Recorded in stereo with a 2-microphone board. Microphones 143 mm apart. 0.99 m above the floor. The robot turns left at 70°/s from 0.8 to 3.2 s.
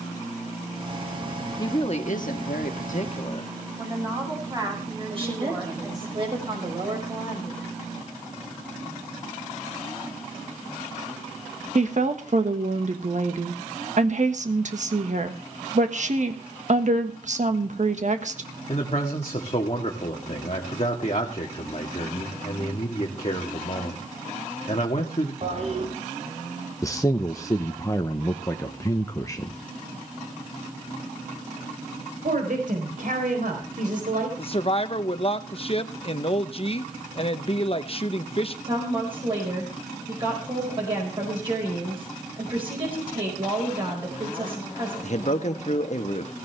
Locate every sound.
1.6 s a woman speaking: 155° left, 1.3 m; by 3.5 s 40° left, 1.3 m
3.8 s a woman speaking: 25° right (ahead or behind), 7 m
5.1 s a woman speaking: 40° right (ahead or behind), 5.5 m
11.8 s a woman speaking: 55° right (ahead or behind), 1.3 m
18.7 s a man speaking: 45° left (ahead or behind), 1.5 m
25.4 s a toilet flushing: 50° right (ahead or behind), 4.5 m
26.8 s a man speaking: 20° left (ahead or behind), 0.7 m
32.2 s a woman speaking: 70° right (ahead or behind), 3.5 m
34.4 s a woman speaking: 40° left (ahead or behind), 0.8 m
38.6 s a woman speaking: 35° right (ahead or behind), 5 m
45.0 s a man speaking: 55° left (ahead or behind), 1.2 m